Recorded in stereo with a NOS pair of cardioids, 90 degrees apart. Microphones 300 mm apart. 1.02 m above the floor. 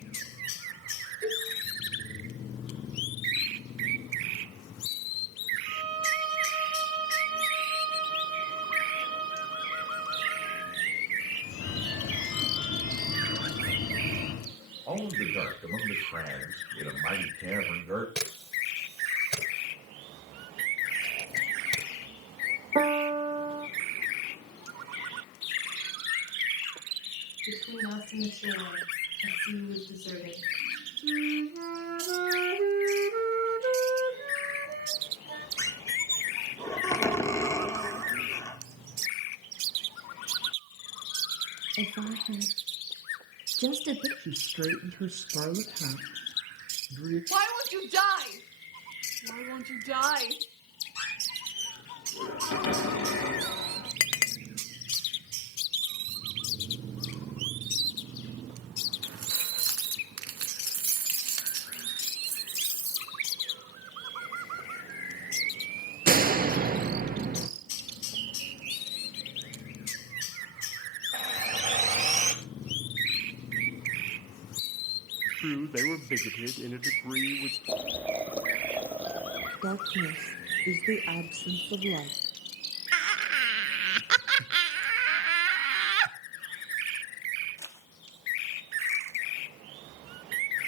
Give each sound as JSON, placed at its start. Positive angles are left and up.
{"t": 1.2, "sound": "a cowbell", "azimuth_deg": 5, "distance_m": 6.5}
{"t": 5.7, "sound": "a violin", "azimuth_deg": -15, "distance_m": 4.5}
{"t": 11.4, "sound": "a phone ringing", "azimuth_deg": 45, "distance_m": 1.4}
{"t": 14.9, "sound": "a man speaking", "azimuth_deg": -10, "distance_m": 4.5}
{"t": 18.1, "sound": "a camera shutter", "azimuth_deg": 0, "distance_m": 6.5}
{"t": 22.8, "sound": "a piano", "azimuth_deg": -20, "distance_m": 0.6}
{"t": 27.5, "sound": "a woman speaking", "azimuth_deg": 65, "distance_m": 8.0}
{"t": 31.0, "sound": "a flute", "azimuth_deg": -35, "distance_m": 1.3}
{"t": 35.6, "sound": "a squeak", "azimuth_deg": 10, "distance_m": 1.7}
{"t": 41.8, "sound": "a woman speaking", "azimuth_deg": -45, "distance_m": 1.4}
{"t": 44.2, "sound": "a woman speaking", "azimuth_deg": -45, "distance_m": 1.2}
{"t": 47.3, "sound": "a shout", "azimuth_deg": -55, "distance_m": 1.8}
{"t": 51.0, "sound": "a squeak", "azimuth_deg": 65, "distance_m": 9.0}
{"t": 54.0, "sound": "a clink", "azimuth_deg": 50, "distance_m": 0.6}
{"t": 59.0, "sound": "keys jangling", "azimuth_deg": -50, "distance_m": 1.6}
{"t": 62.2, "sound": "keys jangling", "azimuth_deg": -50, "distance_m": 1.8}
{"t": 66.1, "sound": "a door slam", "azimuth_deg": -30, "distance_m": 1.2}
{"t": 71.1, "sound": "sawing", "azimuth_deg": -25, "distance_m": 1.7}
{"t": 75.4, "sound": "a man speaking", "azimuth_deg": 0, "distance_m": 1.0}
{"t": 77.7, "sound": "boiling", "azimuth_deg": -5, "distance_m": 0.8}
{"t": 79.6, "sound": "a woman speaking", "azimuth_deg": -30, "distance_m": 0.8}
{"t": 82.9, "sound": "laughter", "azimuth_deg": -45, "distance_m": 0.8}
{"t": 87.6, "sound": "a zipper", "azimuth_deg": 10, "distance_m": 1.4}